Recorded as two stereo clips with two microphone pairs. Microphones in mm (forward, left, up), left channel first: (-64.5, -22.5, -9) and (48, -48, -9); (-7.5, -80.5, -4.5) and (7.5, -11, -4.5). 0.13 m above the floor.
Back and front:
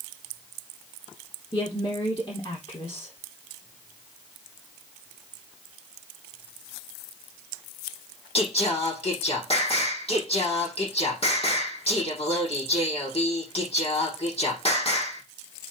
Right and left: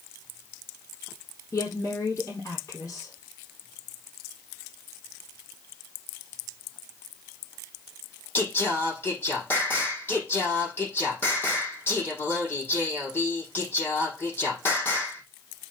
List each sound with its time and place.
1.5 s a woman speaking: 150° right, 3.5 m
8.3 s singing: 165° right, 5.5 m